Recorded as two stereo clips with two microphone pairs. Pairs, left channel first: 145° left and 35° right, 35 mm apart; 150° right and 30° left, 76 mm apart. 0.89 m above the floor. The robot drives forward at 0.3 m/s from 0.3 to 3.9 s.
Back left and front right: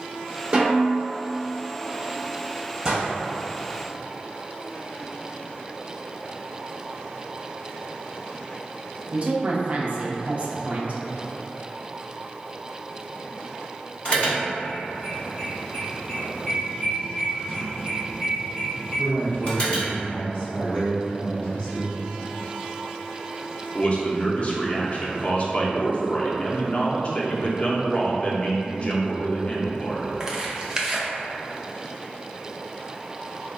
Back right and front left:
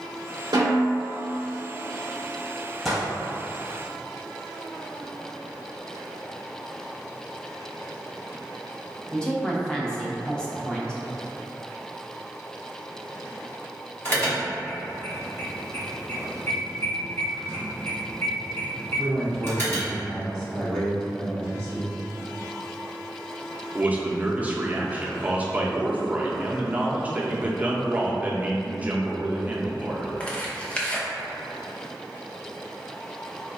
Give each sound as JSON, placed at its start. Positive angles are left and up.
{"t": 0.5, "sound": "a snare drum", "azimuth_deg": 10, "distance_m": 1.3}
{"t": 2.9, "sound": "a gunshot", "azimuth_deg": -60, "distance_m": 1.0}
{"t": 9.1, "sound": "a woman speaking", "azimuth_deg": -75, "distance_m": 0.6}
{"t": 14.1, "sound": "an alarm", "azimuth_deg": -175, "distance_m": 1.6}
{"t": 19.0, "sound": "a man speaking", "azimuth_deg": 150, "distance_m": 0.8}
{"t": 23.8, "sound": "a man speaking", "azimuth_deg": 100, "distance_m": 0.5}
{"t": 30.2, "sound": "tearing paper", "azimuth_deg": -85, "distance_m": 0.5}